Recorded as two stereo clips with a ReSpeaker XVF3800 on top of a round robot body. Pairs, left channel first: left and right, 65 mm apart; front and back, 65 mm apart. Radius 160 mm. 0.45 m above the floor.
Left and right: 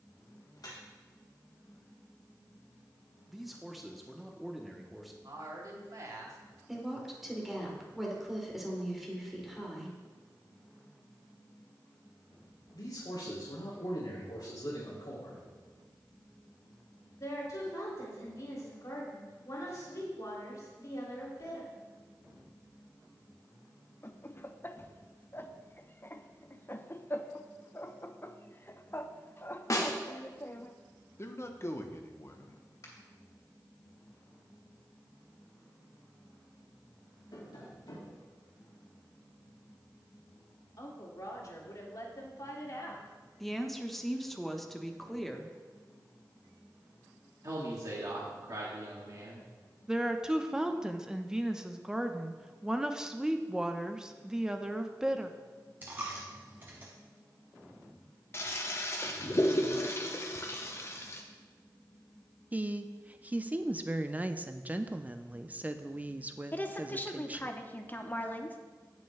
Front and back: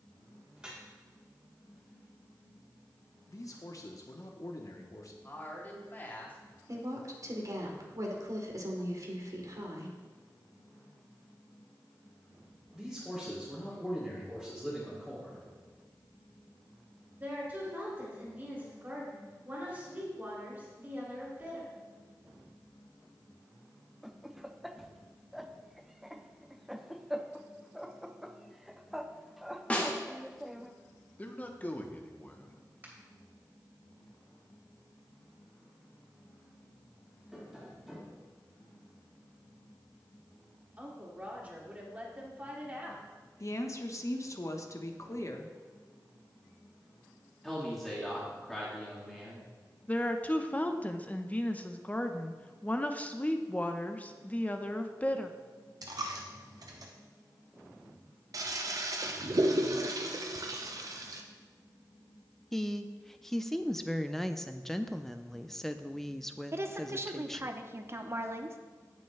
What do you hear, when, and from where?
0.6 s dripping: 100° left, 3 m
3.3 s a man speaking: straight ahead, 1.0 m
5.2 s a woman speaking: 60° right, 2.5 m
6.7 s a woman speaking: 175° right, 2 m
12.7 s a man speaking: 85° left, 3 m
17.2 s a woman speaking: 120° left, 3 m
24.0 s laughter: 95° left, 0.9 m
29.7 s a snare drum: 65° left, 1.7 m
31.2 s a man speaking: 55° left, 1.0 m
32.8 s a finger snap: 120° left, 3 m
37.3 s tapping: 90° left, 3 m
40.8 s a woman speaking: 115° left, 2.5 m
43.4 s a woman speaking: 5° left, 1.1 m
47.4 s a man speaking: 85° right, 1.8 m
49.9 s a woman speaking: 25° right, 0.9 m
55.8 s a dropped coin: 155° right, 0.6 m
58.3 s a toilet flushing: 145° left, 0.6 m
62.5 s a woman speaking: 80° right, 0.7 m
66.5 s a woman speaking: 145° left, 1.0 m